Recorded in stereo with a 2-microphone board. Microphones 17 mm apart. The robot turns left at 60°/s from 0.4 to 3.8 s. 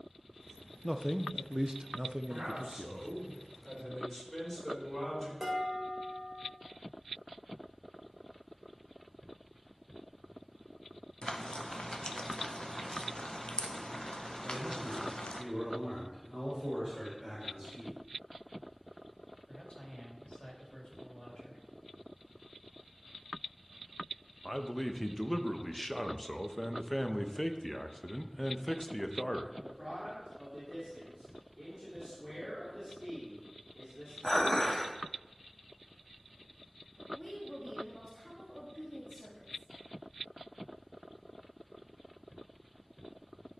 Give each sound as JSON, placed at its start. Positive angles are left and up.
{"t": 0.8, "sound": "a man speaking", "azimuth_deg": 5, "distance_m": 0.5}
{"t": 2.3, "sound": "a man speaking", "azimuth_deg": -95, "distance_m": 5.5}
{"t": 5.4, "sound": "dishes clattering", "side_deg": -25, "distance_m": 3.5}
{"t": 11.2, "sound": "frying", "side_deg": 60, "distance_m": 0.6}
{"t": 14.4, "sound": "a man speaking", "side_deg": -45, "distance_m": 4.0}
{"t": 19.5, "sound": "a man speaking", "side_deg": 70, "distance_m": 2.5}
{"t": 24.4, "sound": "a man speaking", "side_deg": 20, "distance_m": 0.7}
{"t": 29.6, "sound": "a man speaking", "side_deg": -5, "distance_m": 3.0}
{"t": 34.2, "sound": "dishes clattering", "side_deg": 30, "distance_m": 1.2}
{"t": 37.1, "sound": "a woman speaking", "side_deg": 20, "distance_m": 1.7}